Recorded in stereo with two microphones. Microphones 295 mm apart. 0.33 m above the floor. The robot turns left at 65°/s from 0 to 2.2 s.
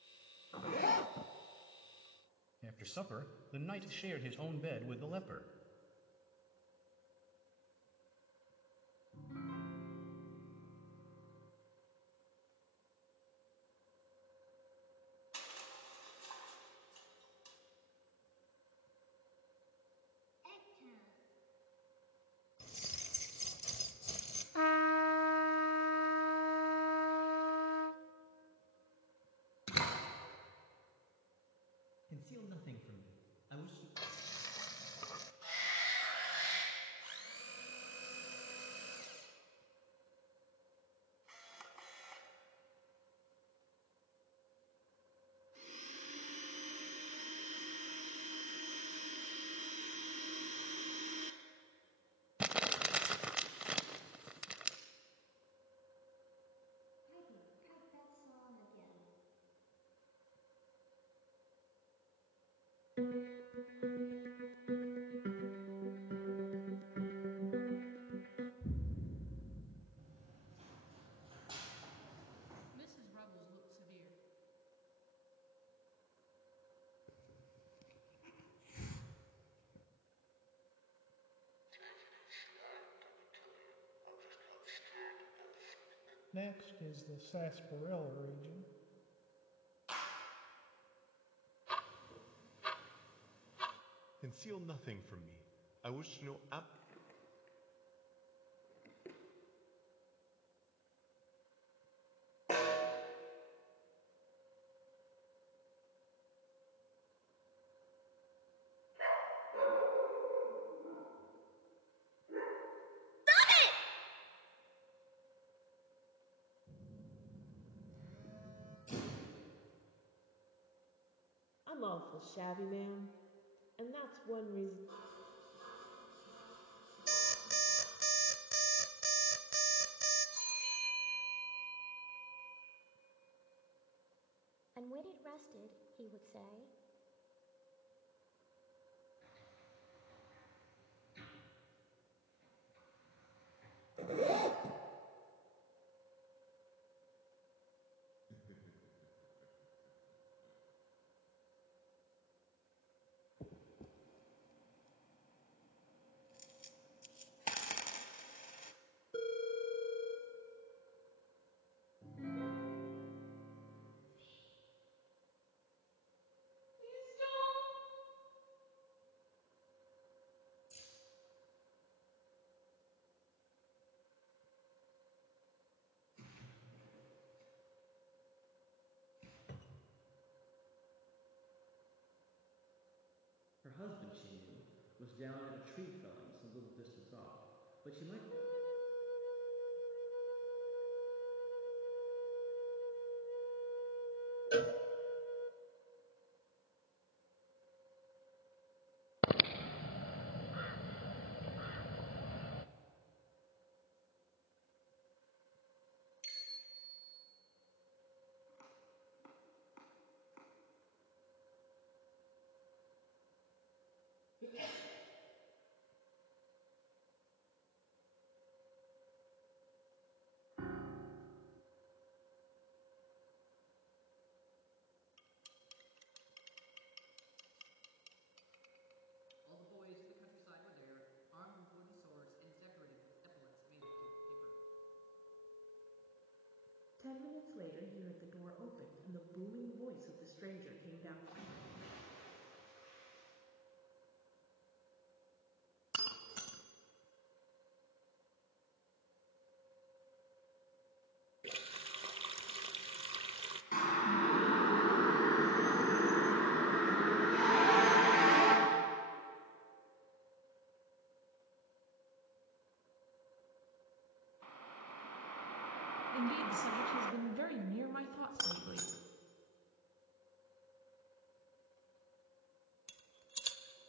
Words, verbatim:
After supper, the knight shared his own bed with the leper. Conceal nothing from me. I wish you... Missus Rubbles looked severe. Next is the sarsaparilla region. Conceal nothing from me. I wish to know ab- I'm awful shabby, ma'am, and that's one reason. And when it rested, he would say, Her husband, she knew, was down at a tree felling some little distance off, but she might... All the boys of the countryside were there, armed with wooden swords and decorated with epaulets made of paper. Ten minutes later, he heard the door open, and the booming voice of the stranger came down. Indeed, the subject has been very near my thoughts lately.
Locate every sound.
0.5 s a zipper: 165° left, 0.7 m; by 1.3 s 115° left, 0.7 m
2.6 s a man speaking: 5° right (ahead or behind), 1.3 m
9.1 s a piano: 65° left (ahead or behind), 1.4 m
15.3 s crushing: 60° right (ahead or behind), 2.5 m
20.4 s a child speaking: 75° right (ahead or behind), 2.5 m
22.6 s keys jangling: 20° left (ahead or behind), 0.9 m
24.6 s a trumpet: 55° left (ahead or behind), 0.6 m
29.7 s a door slam: 65° left (ahead or behind), 3 m
32.1 s a man speaking: 45° left (ahead or behind), 1.6 m
34.0 s frying: 10° left (ahead or behind), 0.6 m
35.4 s a shout: 60° left (ahead or behind), 4.5 m
37.0 s a blender: 50° left (ahead or behind), 1.8 m
41.3 s a camera shutter: centre (ahead or behind), 3 m
45.5 s a blender: 25° right (ahead or behind), 1.2 m
52.4 s crumpling: 5° right (ahead or behind), 0.8 m
57.1 s a woman speaking: 75° left (ahead or behind), 5 m
63.0 s a piano: 35° right (ahead or behind), 1.0 m
68.6 s an explosion: 35° left (ahead or behind), 1.9 m
70.0 s running footsteps: 25° right (ahead or behind), 6.5 m; by 72.6 s 10° right (ahead or behind), 7 m
72.7 s a woman speaking: 55° right (ahead or behind), 2.0 m
77.1 s a hiss: 85° left, 1.3 m
81.7 s laughter: 35° right (ahead or behind), 2.5 m
86.3 s a man speaking: 25° left (ahead or behind), 1.4 m
89.9 s a clap: 5° right (ahead or behind), 7.5 m
91.7 s ticking: 5° left (ahead or behind), 0.8 m
94.2 s a man speaking: 5° right (ahead or behind), 0.9 m
96.8 s a drawer: 5° left (ahead or behind), 3.5 m
102.5 s a snare drum: 20° left (ahead or behind), 5 m
109.0 s a dog barking: 45° right (ahead or behind), 3 m
113.3 s a shout: 35° right (ahead or behind), 1.2 m
116.7 s a phone buzzing: 25° right (ahead or behind), 3 m
118.9 s a camera shutter: 25° left (ahead or behind), 7 m
121.7 s a woman speaking: 20° left (ahead or behind), 1.3 m
124.9 s dishes clattering: 60° right (ahead or behind), 8.5 m
127.1 s an alarm clock: 45° left (ahead or behind), 0.8 m
130.4 s a bell: 80° left, 7.5 m
134.8 s a woman speaking: 5° right (ahead or behind), 1.1 m
139.2 s a sliding door: 35° right (ahead or behind), 5 m
144.0 s a zipper: 20° right (ahead or behind), 1.4 m
148.3 s laughter: 15° left (ahead or behind), 5.5 m
153.4 s a dropped coin: 25° left (ahead or behind), 1.0 m
159.1 s a phone ringing: 15° left (ahead or behind), 2.5 m
162.0 s a piano: 5° left (ahead or behind), 6 m
164.0 s whispering: 80° left, 6 m
166.8 s crying: 60° left (ahead or behind), 8.5 m
170.7 s keys jangling: 20° left (ahead or behind), 4 m
176.2 s a splash: 70° right (ahead or behind), 5.5 m
179.5 s a cupboard door: 35° left (ahead or behind), 1.2 m
183.6 s a man speaking: 5° right (ahead or behind), 4.5 m
188.3 s a flute: 50° left (ahead or behind), 0.8 m
194.5 s a cowbell: 40° left (ahead or behind), 0.9 m
199.2 s breathing: 50° left (ahead or behind), 0.7 m
206.2 s a bicycle bell: 25° left (ahead or behind), 5.5 m
208.5 s chopping: 80° left, 5 m
214.4 s a sneeze: 65° left (ahead or behind), 9 m
220.6 s a piano: 65° right (ahead or behind), 0.8 m
225.2 s cutlery clinking: 55° right (ahead or behind), 1.4 m
229.4 s a man speaking: 70° right (ahead or behind), 4 m
233.8 s a clink: 75° right (ahead or behind), 7 m
237.0 s a woman speaking: 10° right (ahead or behind), 4.5 m
241.3 s a splash: 55° left (ahead or behind), 9.5 m
245.9 s breaking glass: 55° right (ahead or behind), 1.2 m
251.4 s a running tap: 20° right (ahead or behind), 0.8 m
253.7 s a siren: 30° left (ahead or behind), 3.5 m; by 258.6 s centre (ahead or behind), 7 m
264.4 s a whoosh: 70° right (ahead or behind), 1.4 m
266.1 s a woman speaking: 55° right (ahead or behind), 1.5 m
268.4 s breaking glass: 10° right (ahead or behind), 1.1 m
272.9 s a rattle: 20° left (ahead or behind), 1.0 m